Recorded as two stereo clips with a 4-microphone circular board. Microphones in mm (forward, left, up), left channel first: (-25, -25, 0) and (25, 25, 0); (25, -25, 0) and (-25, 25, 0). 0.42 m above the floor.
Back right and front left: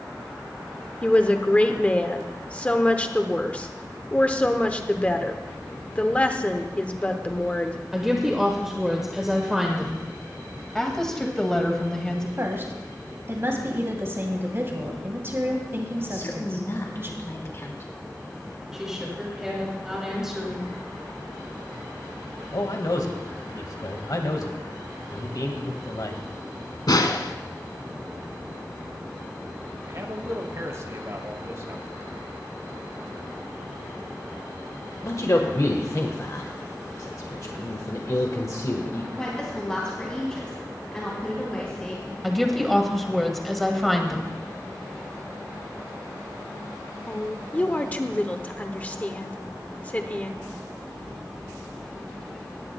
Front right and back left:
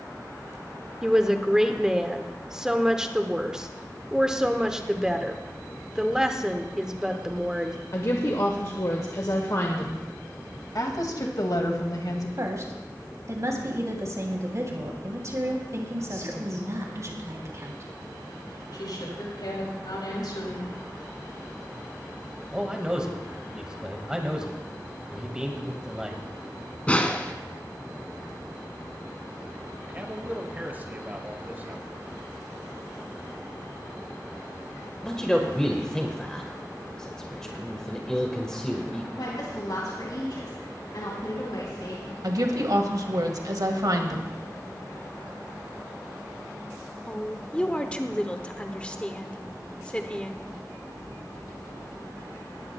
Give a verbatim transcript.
He was a great man, so much the worse, or so much the better. The lesson is but the more. I give the author's words as I find them. Athos took the letter from the hands of first. It must be either the same individual or immaterial thinking substance. Certainly not, replied the Count. She shook her head, not answering. Oh, I knows it, he exclaimed. I knows it. He beamed with delight. I have a little heresy about all this, however. But you don't really think that, says Richmond with an ill-concealed eagerness. Why, this will last for ages, and I'll put it away safe. I give the author's words as I find them. Oh, you are too little to understand, said Anne.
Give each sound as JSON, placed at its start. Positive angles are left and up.
{"t": 1.0, "sound": "a woman speaking", "azimuth_deg": -165, "distance_m": 1.0}
{"t": 7.9, "sound": "a woman speaking", "azimuth_deg": -40, "distance_m": 1.3}
{"t": 10.8, "sound": "a woman speaking", "azimuth_deg": -55, "distance_m": 2.5}
{"t": 12.4, "sound": "a woman speaking", "azimuth_deg": 95, "distance_m": 3.0}
{"t": 16.1, "sound": "a woman speaking", "azimuth_deg": 175, "distance_m": 3.0}
{"t": 18.7, "sound": "a woman speaking", "azimuth_deg": -40, "distance_m": 5.5}
{"t": 22.5, "sound": "a man speaking", "azimuth_deg": -150, "distance_m": 2.0}
{"t": 26.9, "sound": "a snare drum", "azimuth_deg": -115, "distance_m": 1.1}
{"t": 29.8, "sound": "a man speaking", "azimuth_deg": 75, "distance_m": 2.0}
{"t": 35.0, "sound": "a man speaking", "azimuth_deg": -125, "distance_m": 1.6}
{"t": 39.2, "sound": "a woman speaking", "azimuth_deg": -55, "distance_m": 3.5}
{"t": 42.2, "sound": "a woman speaking", "azimuth_deg": 135, "distance_m": 2.0}
{"t": 47.1, "sound": "a woman speaking", "azimuth_deg": -100, "distance_m": 1.0}